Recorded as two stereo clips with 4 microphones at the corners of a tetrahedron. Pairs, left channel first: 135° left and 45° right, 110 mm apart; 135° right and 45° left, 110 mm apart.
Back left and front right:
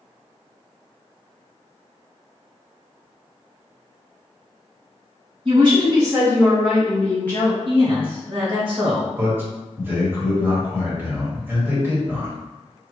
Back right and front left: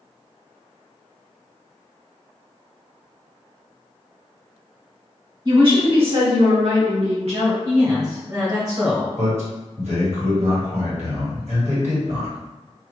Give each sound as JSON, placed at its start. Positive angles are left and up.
{"t": 5.5, "sound": "a woman speaking", "azimuth_deg": 0, "distance_m": 1.8}
{"t": 7.7, "sound": "a man speaking", "azimuth_deg": -10, "distance_m": 1.2}
{"t": 9.2, "sound": "a man speaking", "azimuth_deg": 30, "distance_m": 1.5}